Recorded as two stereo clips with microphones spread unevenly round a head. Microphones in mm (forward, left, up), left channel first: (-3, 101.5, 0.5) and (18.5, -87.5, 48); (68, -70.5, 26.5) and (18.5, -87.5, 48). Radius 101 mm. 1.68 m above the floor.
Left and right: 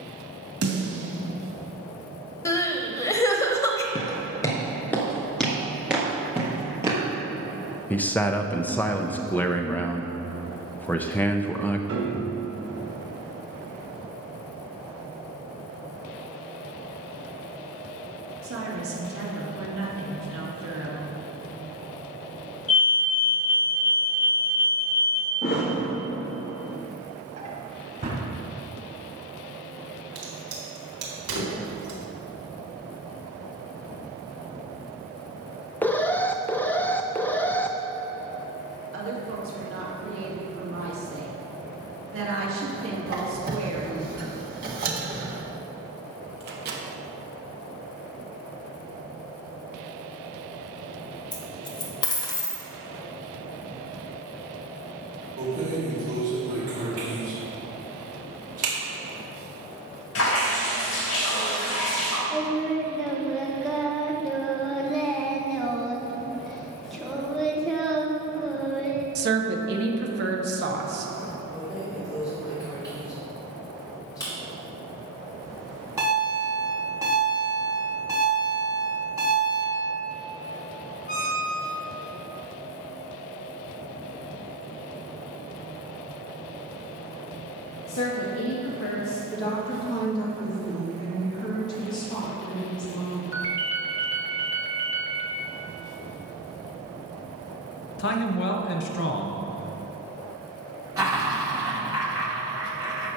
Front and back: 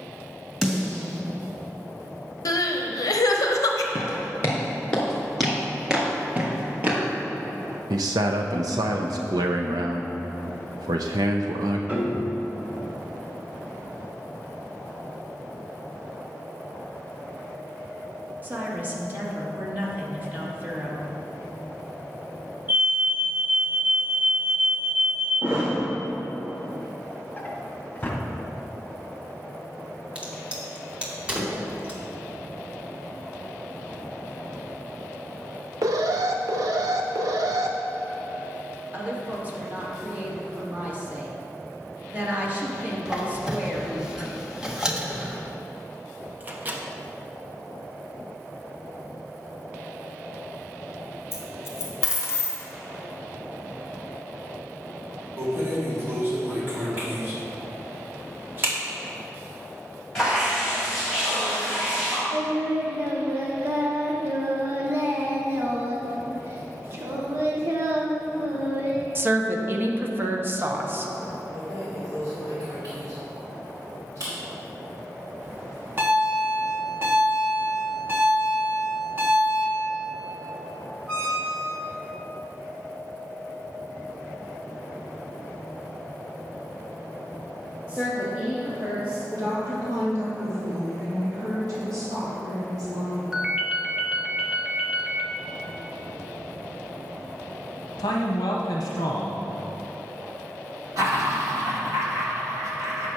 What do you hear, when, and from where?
0.6 s a snare drum: 75° right, 3 m
2.5 s crying: 10° left, 0.8 m
4.0 s footsteps: 25° left, 1.7 m; by 7.0 s 145° right, 2.5 m
7.9 s a man speaking: 175° left, 0.6 m
11.9 s a piano: 110° right, 1.8 m
18.4 s a woman speaking: 105° right, 3 m
22.7 s a fire alarm: 125° left, 1.7 m
25.4 s a thud: 140° left, 1.6 m
27.4 s a drawer: 60° right, 1.8 m
30.1 s a crack: 95° right, 2.5 m
35.8 s an alarm: 165° left, 0.6 m
38.9 s a woman speaking: 105° right, 2.5 m
43.1 s a squeak: 105° right, 1.2 m
46.4 s a microwave: 115° right, 1.2 m
51.3 s a dropped coin: 25° left, 1.3 m
55.4 s keys jangling: 125° right, 2.5 m
60.1 s dripping: 105° left, 3 m
62.3 s singing: 165° right, 1.0 m
69.2 s a woman speaking: 120° right, 1.3 m
71.5 s keys jangling: 175° left, 3 m
75.4 s a bell: 150° right, 2.0 m
81.1 s a squeak: 145° left, 1.1 m
87.9 s a woman speaking: 120° left, 1.0 m
89.3 s a woman speaking: 170° left, 3.5 m
93.3 s a ringtone: 130° right, 0.9 m
98.0 s a man speaking: 60° left, 1.0 m
101.0 s laughter: 155° right, 3 m